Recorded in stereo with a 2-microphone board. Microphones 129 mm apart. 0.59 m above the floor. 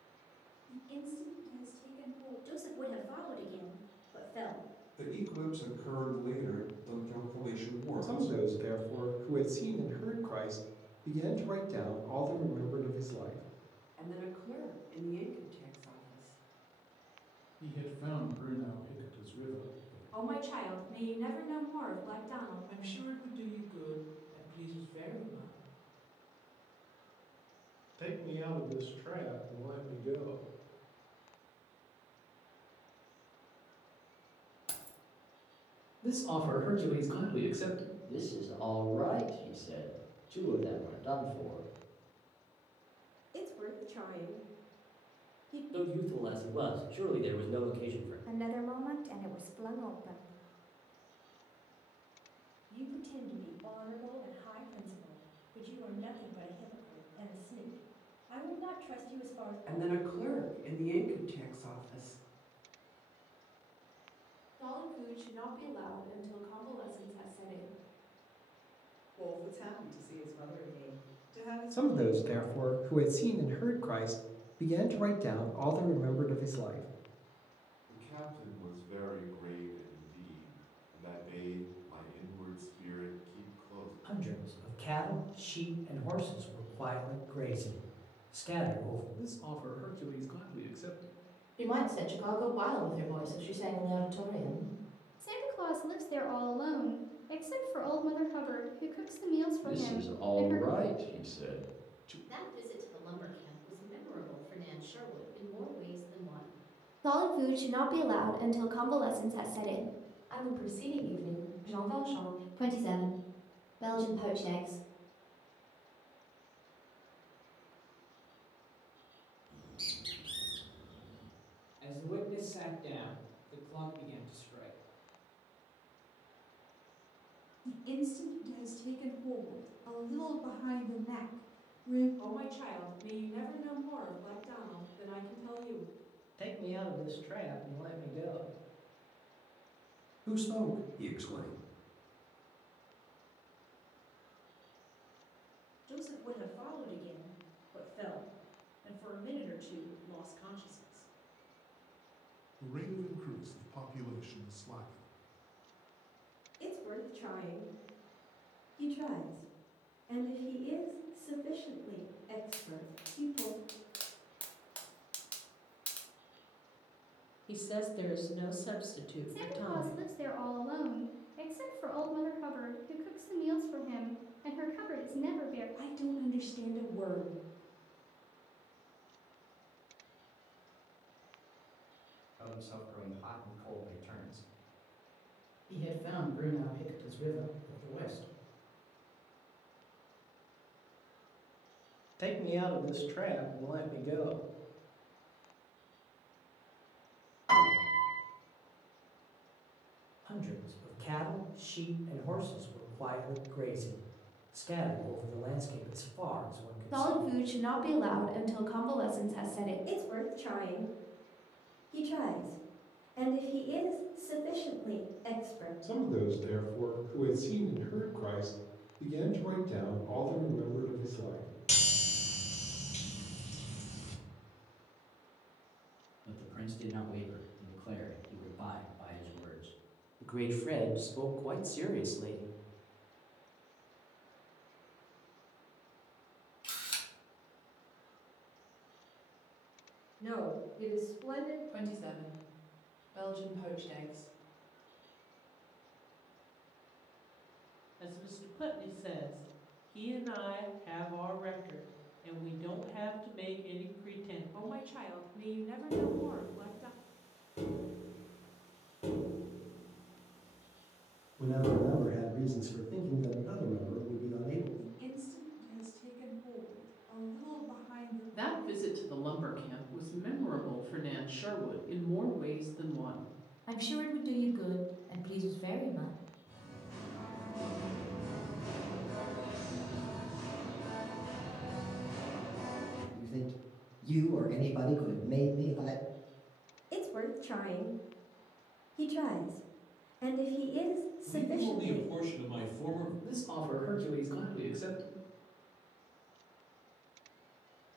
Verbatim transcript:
The instinct has taken hold. Joseph would have followed again, but fell. The eclipse occurred later than calculation warns. Some of those, therefore, who had seen and heard Christ began to write down all they remembered of his life. And then a clerk in the income tax office. He had found Bruno Hiccuba's river. Oh, my child, may you never know more of Black Donald. I'm sure it would do you good, and please us very well. Take me out of this trap and let me go. This offer Hercules gladly accepted. This is all right, he said. Two of them are done for. It's worth trying. He... Though youthful as he was, surely there was no occasion for... Another moment, and it was flung open. You pretend to be honorable and high-principled, but you are nothing but a hypocrite and a sneak. I will not trust you as far as... And then a clerk in the income tax office. Solid food should not be allowed until convalescence has set in. Wolf was happy to see his mother again. To have his Some of those, therefore, who had seen and heard Christ began to write down all they remembered of his life. The captain was very grave indeed, and that bade my inward spirit keep close. Hundreds of cattle, sheep, and horses were quietly grazing, scattered over. This offer Hercules gladly accepted. You might set Chicago wild with your voice if she sang in the auditorium. Santa Claus lives there all alone, except for Old Mother Hubbard, who cooks the meals for this him. This is all right, he said. That visit to the lumber camp was memorable for Nan Sherwood in more ways than one. Solid food should not be allowed until convalescence has set in. On the preceding evening, Jean Valjean, twenty-seven, Belgian poached eggs. As the witness sat down, the clock began to strike. The instant it has taken hold, a little behind the neck. Rim- oh, my child, may you never know more of Black Donald than I can tell you. Take me out of this trap and let me go. Who spoke? He exclaimed. Joseph would have followed again, but fell, and for a minute or two lost consciousness. The rate of increase of population is slackening. It's worth trying. He tries. And if he is sufficiently expert, he will. He says there is no substitute Santa for time. Claus lives there all alone, except for Old Mother Hubbard, who cooks the meals for him, and her cupboard is never bare. I don't understand a word. Felt himself growing hot and cold by turns. He had found Bruno Hiccuba's river of the west. Take me out of this trap and let me go. Hundreds of cattle, sheep, and horses were quietly grazing, scattered over the landscape as far as one could see. Solid food should not be allowed until convalescence has set in. It's worth trying. He tries. And if he is sufficiently expert. Some of those, therefore, who had seen and heard Christ began to write down all they remembered of his life. But the prince did not waver and declared he would abide by his words. The great Fred spoke quite seriously. No, it is splendid. twenty-seven. Belgian poached eggs. As Mister Putney says, he and I have our record, and we don't have to make any pretense. Oh, my child, may you never know more of Black Donald. Whenever a member had reasons for thinking that another member would be unable. The instant has taken hold, a little behind the... That visit to the lumber camp was memorable for Nan Sherwood in more ways than one. I'm sure it would do you good, and please us very much. You think you or anybody could have made me if I... It's worth trying. He tries. And if he is sufficiently... only a portion of my former... This offer Hercules gladly accepted.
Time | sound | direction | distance
0.7 | a woman speaking | 30° left (ahead or behind) | 1.9 m
2.5 | a woman speaking | 20° left (ahead or behind) | 1.2 m
5.0 | a man speaking | 65° left (ahead or behind) | 1.6 m
8.0 | a man speaking | 25° right (ahead or behind) | 0.8 m
14.0 | a woman speaking | 5° right (ahead or behind) | 1.7 m
17.6 | a man speaking | 35° left (ahead or behind) | 0.7 m
20.1 | a woman speaking | 25° left (ahead or behind) | 1.9 m
22.7 | a woman speaking | 40° right (ahead or behind) | 0.9 m
28.0 | a man speaking | 25° right (ahead or behind) | 0.9 m
34.7 | keys jangling | 45° left (ahead or behind) | 0.6 m
36.0 | a man speaking | 55° left (ahead or behind) | 1.4 m
38.1 | a man speaking | 55° left (ahead or behind) | 2.0 m
43.3 | a woman speaking | 25° right (ahead or behind) | 0.9 m
45.7 | a man speaking | 45° right (ahead or behind) | 1.1 m
48.3 | a woman speaking | 10° right (ahead or behind) | 0.6 m
52.7 | a woman speaking | 45° right (ahead or behind) | 0.9 m
59.7 | a woman speaking | 10° left (ahead or behind) | 1.8 m
64.6 | a woman speaking | 35° left (ahead or behind) | 1.7 m
69.2 | a woman speaking | 30° left (ahead or behind) | 1.5 m
71.7 | a man speaking | 20° left (ahead or behind) | 0.6 m
77.9 | a man speaking | 50° right (ahead or behind) | 0.8 m
84.0 | a man speaking | 20° left (ahead or behind) | 1.9 m
89.2 | a man speaking | 25° left (ahead or behind) | 0.6 m
91.6 | a woman speaking | 60° left (ahead or behind) | 1.7 m
95.2 | a woman speaking | 35° left (ahead or behind) | 0.7 m
99.6 | a man speaking | 5° left (ahead or behind) | 0.9 m
102.3 | a woman speaking | 20° right (ahead or behind) | 1.1 m
107.0 | a woman speaking | 30° right (ahead or behind) | 0.6 m
110.3 | a woman speaking | 5° left (ahead or behind) | 1.7 m
112.6 | a woman speaking | 35° left (ahead or behind) | 0.7 m
119.5 | a bird | 40° right (ahead or behind) | 0.7 m
121.8 | a man speaking | 40° left (ahead or behind) | 1.2 m
127.7 | a woman speaking | 25° left (ahead or behind) | 0.8 m
132.2 | a woman speaking | 30° left (ahead or behind) | 1.5 m
136.4 | a man speaking | 10° left (ahead or behind) | 0.8 m
140.3 | a man speaking | centre (ahead or behind) | 0.8 m
145.9 | a woman speaking | 25° left (ahead or behind) | 1.0 m
152.6 | a man speaking | centre (ahead or behind) | 0.6 m
156.6 | a woman speaking | 45° left (ahead or behind) | 2.0 m
162.5 | a pop | 10° left (ahead or behind) | 0.5 m
167.5 | a woman speaking | 40° left (ahead or behind) | 0.7 m
169.3 | a woman speaking | 15° right (ahead or behind) | 0.6 m
175.8 | a woman speaking | 25° left (ahead or behind) | 0.7 m
182.4 | a man speaking | 30° right (ahead or behind) | 1.4 m
185.7 | a man speaking | 60° left (ahead or behind) | 1.6 m
192.2 | a man speaking | 20° left (ahead or behind) | 0.7 m
197.5 | a piano | 30° left (ahead or behind) | 1.6 m
200.2 | a man speaking | 20° right (ahead or behind) | 1.0 m
206.9 | a woman speaking | centre (ahead or behind) | 0.7 m
209.9 | a woman speaking | 20° left (ahead or behind) | 1.6 m
215.8 | a man speaking | 55° left (ahead or behind) | 1.1 m
221.7 | a chime | 60° left (ahead or behind) | 0.6 m
226.2 | a man speaking | 35° left (ahead or behind) | 1.6 m
230.2 | a woman speaking | 15° left (ahead or behind) | 0.8 m
236.6 | a camera shutter | 40° left (ahead or behind) | 1.1 m
240.2 | a woman speaking | 5° left (ahead or behind) | 1.0 m
241.7 | a woman speaking | 15° right (ahead or behind) | 1.1 m
248.0 | a woman speaking | 10° left (ahead or behind) | 0.6 m
254.5 | a woman speaking | 10° right (ahead or behind) | 0.7 m
255.9 | tapping | 60° left (ahead or behind) | 0.6 m
261.4 | a man speaking | centre (ahead or behind) | 1.7 m
264.8 | a woman speaking | 20° left (ahead or behind) | 1.3 m
268.3 | a woman speaking | 10° left (ahead or behind) | 0.7 m
273.7 | a woman speaking | 30° left (ahead or behind) | 0.7 m
276.5 | singing | 25° left (ahead or behind) | 1.9 m
283.1 | a man speaking | 5° left (ahead or behind) | 0.8 m
286.9 | a woman speaking | 20° left (ahead or behind) | 0.7 m
291.3 | a man speaking | 30° left (ahead or behind) | 1.6 m
293.2 | a man speaking | 35° left (ahead or behind) | 1.7 m